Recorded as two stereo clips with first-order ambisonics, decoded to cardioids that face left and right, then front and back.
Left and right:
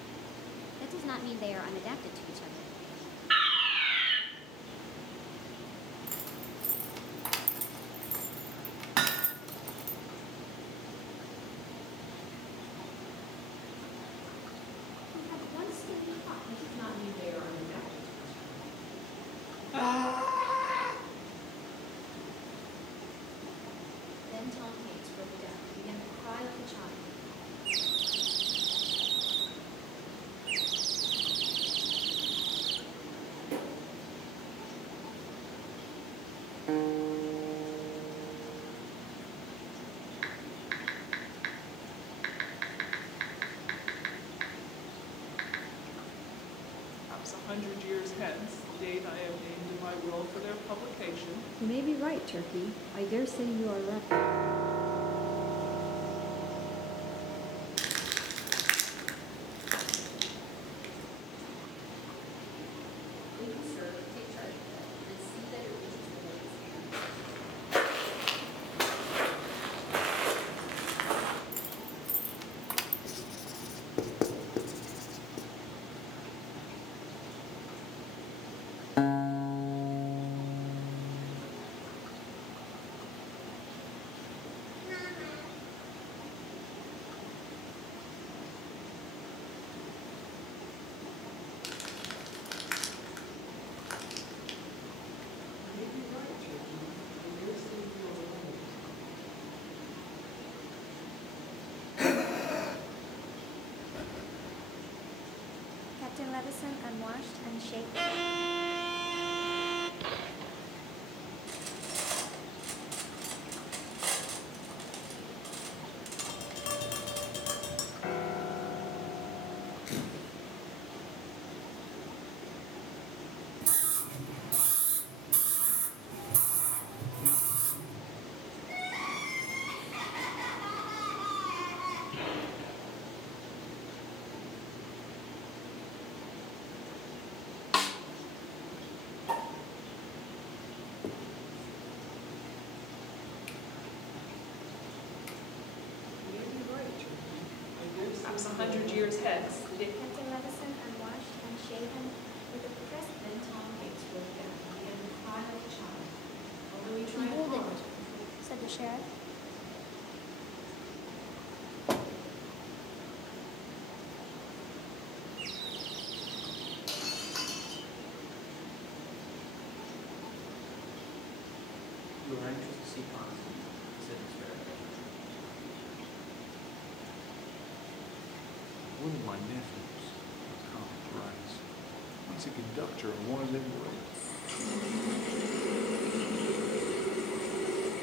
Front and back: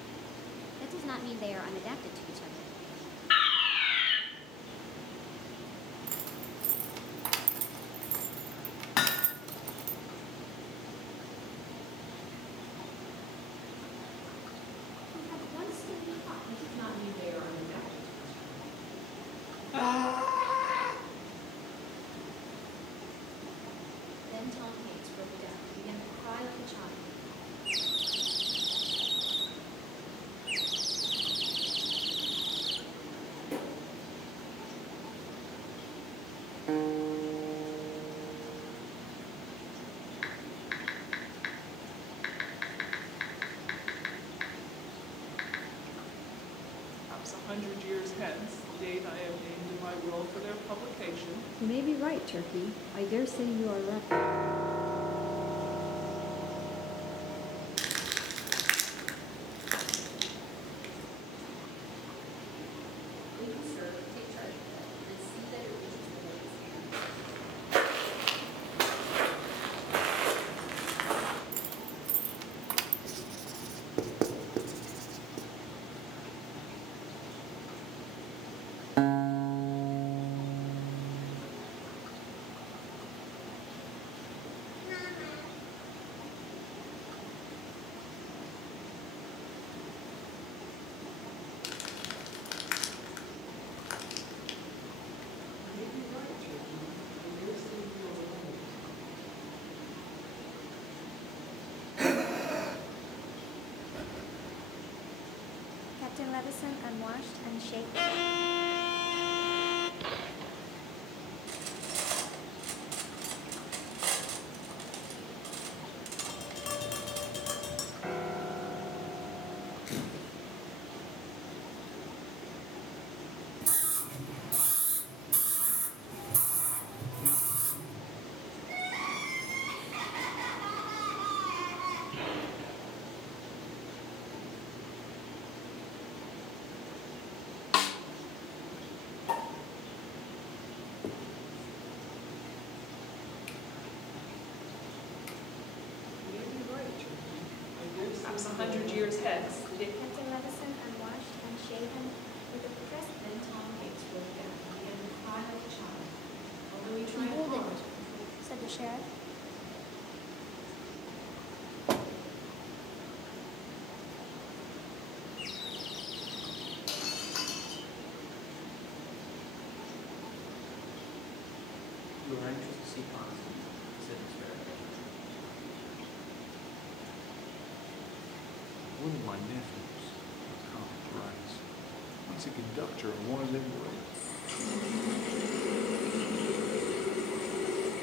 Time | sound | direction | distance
0.8 | a woman speaking | 70° left | 0.7 m
3.3 | a fire alarm | 15° right | 3.5 m
6.1 | keys jangling | 165° right | 1.2 m
9.0 | hammering | 50° right | 1.0 m
15.1 | a woman speaking | 85° left | 1.7 m
16.5 | a woman speaking | 160° left | 7 m
19.7 | a scream | 25° left | 0.9 m
24.3 | a woman speaking | 175° right | 2.5 m
27.6 | a bird | 95° right | 0.6 m
33.1 | a drawer | 95° right | 3 m
36.7 | a guitar | 130° right | 0.5 m
40.2 | typing on a keyboard | 65° right | 1.9 m
47.1 | a woman speaking | 115° left | 1.4 m
51.6 | a woman speaking | 5° right | 0.6 m
54.1 | a piano | 95° right | 2 m
57.8 | crumpling | 125° right | 1.6 m
63.4 | a woman speaking | 175° right | 4.5 m
66.9 | footsteps | 165° left | 4 m
71.5 | keys jangling | 175° right | 0.7 m
73.0 | writing | 145° left | 0.8 m
79.0 | a guitar | 150° left | 0.7 m
84.8 | a child speaking | 15° right | 4.5 m
91.6 | crumpling | straight ahead | 1.6 m
95.6 | a woman speaking | 135° left | 4.5 m
102.0 | breathing | 130° left | 1.0 m
106.0 | a woman speaking | 10° right | 0.9 m
107.9 | a violin | 15° right | 0.7 m
110.0 | a gunshot | 125° right | 0.6 m
111.5 | cutlery clinking | 150° right | 1.7 m
116.2 | tapping | 65° left | 1.6 m
118.0 | a piano | 90° left | 1.3 m
119.9 | a camera shutter | 55° left | 1.5 m
123.6 | a scream | 115° right | 2 m
128.6 | crying | 170° right | 6 m
132.1 | a gunshot | 140° left | 5 m
137.7 | a snare drum | 15° left | 0.9 m
139.3 | a pop | 20° right | 5 m
141.0 | a finger snap | 40° left | 1.1 m
146.2 | a woman speaking | 105° right | 2 m
148.2 | a woman speaking | 60° left | 3 m
150.0 | a woman speaking | 10° left | 2.0 m
153.2 | a woman speaking | 170° right | 7 m
157.2 | a woman speaking | 80° left | 0.7 m
161.9 | a door slam | 175° right | 0.9 m
165.4 | a bird | 60° right | 1.6 m
166.9 | breaking glass | 10° left | 3.5 m
172.2 | a man speaking | 25° left | 4.5 m
179.0 | a man speaking | 35° left | 1.0 m
184.1 | a running tap | 30° left | 1.9 m